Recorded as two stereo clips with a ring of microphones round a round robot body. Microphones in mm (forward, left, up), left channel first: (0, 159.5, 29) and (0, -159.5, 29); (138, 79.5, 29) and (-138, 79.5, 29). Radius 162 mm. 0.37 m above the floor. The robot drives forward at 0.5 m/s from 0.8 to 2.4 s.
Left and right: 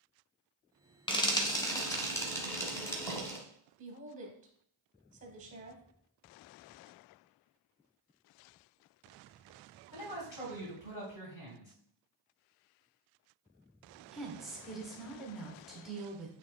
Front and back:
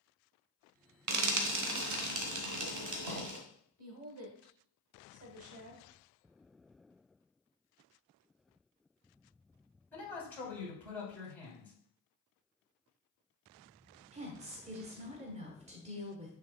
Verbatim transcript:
Behold it, said the sheriff. I must trouble you to put up your hands. Hence, it is not enough to deal with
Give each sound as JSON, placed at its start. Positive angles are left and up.
{"t": 1.1, "sound": "frying", "azimuth_deg": 165, "distance_m": 0.9}
{"t": 3.8, "sound": "a woman speaking", "azimuth_deg": -155, "distance_m": 1.7}
{"t": 9.9, "sound": "a man speaking", "azimuth_deg": 85, "distance_m": 3.0}
{"t": 14.1, "sound": "a woman speaking", "azimuth_deg": 180, "distance_m": 1.1}